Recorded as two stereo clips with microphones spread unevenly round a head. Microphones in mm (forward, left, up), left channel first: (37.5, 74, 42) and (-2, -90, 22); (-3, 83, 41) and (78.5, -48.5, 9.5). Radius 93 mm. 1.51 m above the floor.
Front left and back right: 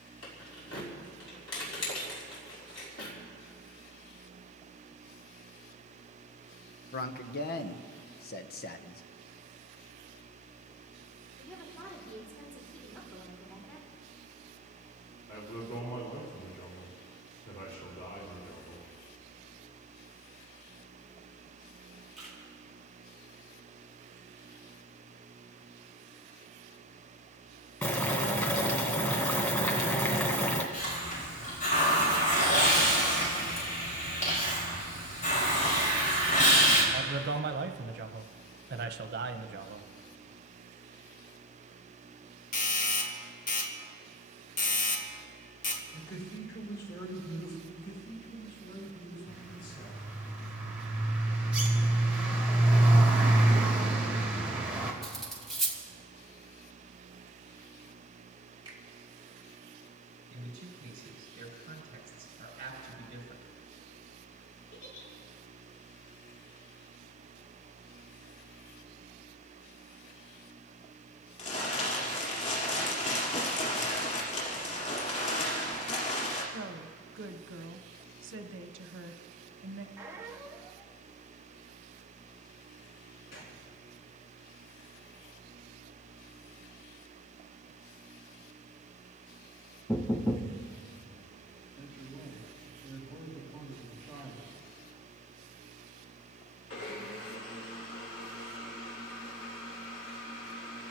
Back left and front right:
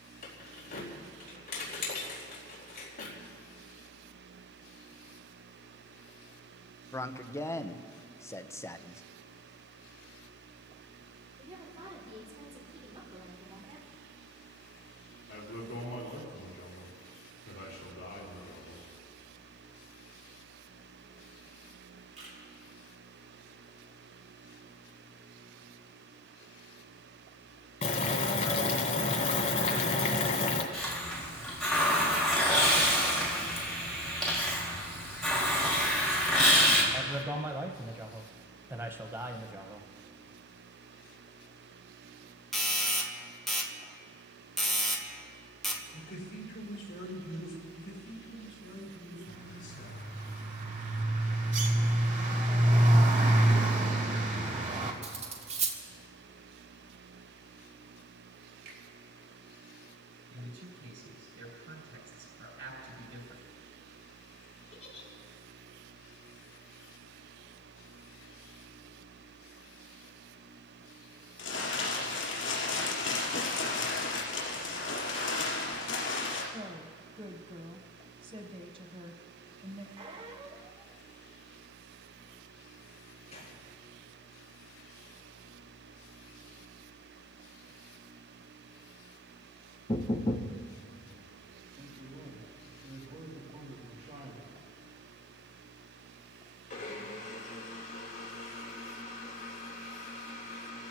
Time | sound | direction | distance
0.2 | keys jangling | 95° left | 4 m
6.9 | a man speaking | 45° left | 0.9 m
11.4 | a woman speaking | 5° right | 4.5 m
15.3 | a man speaking | 110° left | 4 m
22.2 | a camera shutter | 15° right | 7.5 m
27.8 | boiling | 145° left | 2 m
30.7 | a hiss | 35° left | 5 m
36.9 | a man speaking | 140° right | 0.9 m
42.5 | a doorbell | 30° left | 1.7 m
45.9 | a man speaking | 110° left | 5.5 m
47.7 | a man speaking | 120° left | 5.5 m
49.3 | a bird | 15° right | 2.5 m
55.0 | cutlery clinking | 10° right | 1.9 m
58.6 | a finger snap | 35° right | 3.5 m
60.3 | a man speaking | 65° right | 7.5 m
64.7 | a giggle | 70° left | 4.5 m
71.4 | crumpling | 130° left | 4 m
76.5 | a woman speaking | 125° right | 1.0 m
80.0 | a squeak | 35° right | 0.9 m
83.3 | a gunshot | 80° left | 4.5 m
89.9 | knocking | 150° left | 0.8 m
91.8 | a man speaking | 10° right | 2.5 m
96.7 | a blender | 90° left | 4 m